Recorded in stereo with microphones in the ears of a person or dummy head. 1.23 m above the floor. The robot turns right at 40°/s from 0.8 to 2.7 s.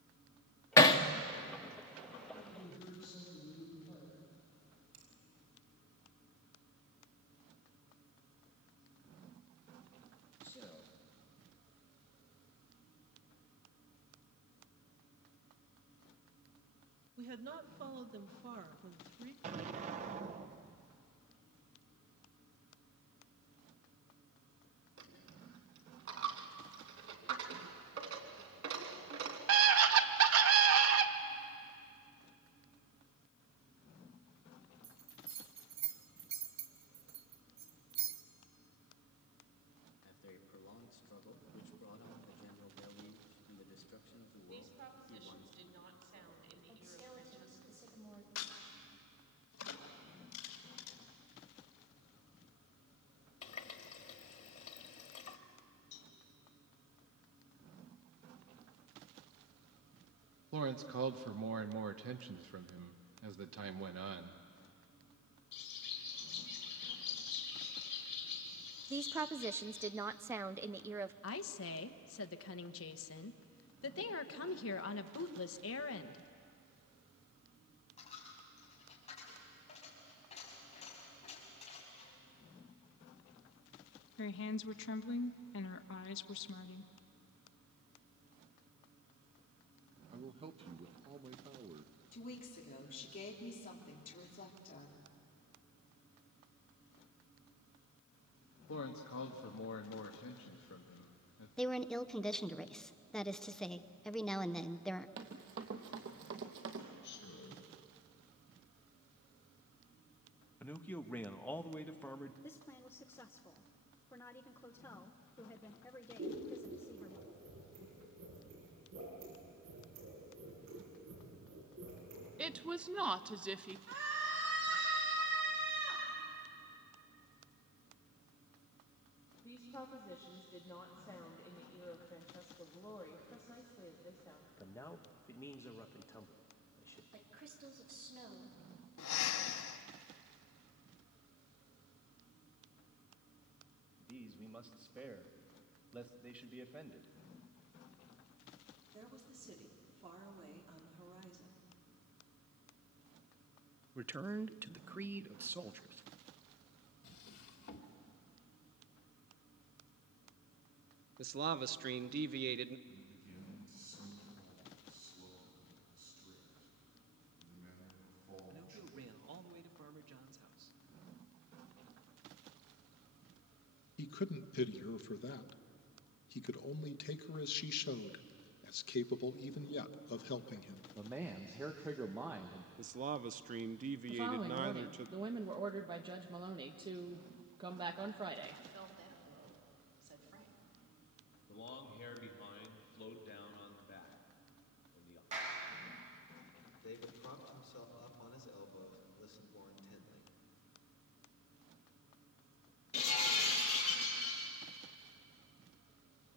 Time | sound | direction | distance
0.8 | hammering | 20° left (ahead or behind) | 1.4 m
2.3 | a man speaking | 10° left (ahead or behind) | 8 m
4.9 | a finger snap | 75° right (ahead or behind) | 4.5 m
10.4 | a man speaking | 5° left (ahead or behind) | 2.5 m
17.2 | a woman speaking | 45° right (ahead or behind) | 1.3 m
19.4 | an explosion | 40° right (ahead or behind) | 1.1 m
25.0 | a dropped coin | 65° right (ahead or behind) | 3 m
29.5 | a scream | 80° right | 1.8 m
34.8 | a bell | 55° right (ahead or behind) | 1.2 m
40.0 | a man speaking | 65° left (ahead or behind) | 2.5 m
44.5 | a woman speaking | 60° right (ahead or behind) | 4.5 m
46.7 | a woman speaking | 20° right (ahead or behind) | 6 m
48.4 | a crack | 80° left | 2.5 m
53.4 | a running tap | 40° left (ahead or behind) | 1.6 m
55.9 | a cowbell | 60° left (ahead or behind) | 3 m
60.5 | a man speaking | 75° right (ahead or behind) | 0.9 m
65.5 | a bird | 55° left (ahead or behind) | 3 m
68.9 | a woman speaking | 15° right (ahead or behind) | 0.5 m
71.2 | a woman speaking | 70° left (ahead or behind) | 1.3 m
78.0 | a dropped coin | 30° left (ahead or behind) | 4.5 m
84.2 | a woman speaking | 70° left (ahead or behind) | 1.3 m
90.1 | a man speaking | 35° right (ahead or behind) | 1.2 m
92.1 | a woman speaking | 40° left (ahead or behind) | 3 m
98.7 | a man speaking | 70° left (ahead or behind) | 1.5 m
101.6 | a woman speaking | 5° left (ahead or behind) | 0.7 m
105.2 | running footsteps | 50° right (ahead or behind) | 2.5 m
107.0 | a man speaking | 60° left (ahead or behind) | 6 m
110.6 | a man speaking | 5° left (ahead or behind) | 1.1 m
112.4 | a woman speaking | 15° left (ahead or behind) | 0.8 m
116.2 | scissors | 75° right (ahead or behind) | 9.5 m
122.4 | a woman speaking | 5° right (ahead or behind) | 0.5 m
123.9 | a scream | 70° right (ahead or behind) | 3.5 m
129.4 | a woman speaking | 10° left (ahead or behind) | 2 m
134.6 | a man speaking | 10° left (ahead or behind) | 1.1 m
137.1 | a woman speaking | 50° right (ahead or behind) | 3.5 m
139.0 | breathing | 75° left (ahead or behind) | 1.2 m
144.0 | a man speaking | 10° right (ahead or behind) | 1.6 m
148.9 | a woman speaking | 35° right (ahead or behind) | 3.5 m
153.9 | a man speaking | 10° right (ahead or behind) | 0.6 m
157.0 | a drawer | 60° left (ahead or behind) | 1.9 m
161.2 | a man speaking | 50° right (ahead or behind) | 0.8 m
162.9 | a man speaking | 50° right (ahead or behind) | 8.5 m
168.5 | a man speaking | 80° right | 1.5 m
174.0 | a man speaking | 60° left (ahead or behind) | 1.1 m
180.9 | a man speaking | 15° right (ahead or behind) | 1.2 m
182.8 | a man speaking | 40° right (ahead or behind) | 0.5 m
184.1 | a woman speaking | 30° right (ahead or behind) | 1.4 m
188.5 | a woman speaking | 75° right (ahead or behind) | 4.5 m
191.5 | a man speaking | 55° left (ahead or behind) | 1.9 m
195.3 | a clap | 40° right (ahead or behind) | 7 m
196.8 | a man speaking | 90° left | 3.5 m
202.9 | breaking glass | 30° left (ahead or behind) | 7.5 m